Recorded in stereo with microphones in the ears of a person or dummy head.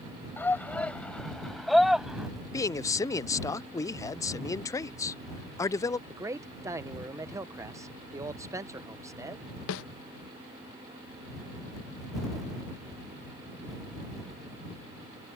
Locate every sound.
0.4 s a shout: 10° left (ahead or behind); by 2.3 s centre (ahead or behind)
2.5 s a man speaking: 20° left (ahead or behind)
6.1 s a man speaking: 15° right (ahead or behind)
9.7 s a snare drum: 75° left (ahead or behind)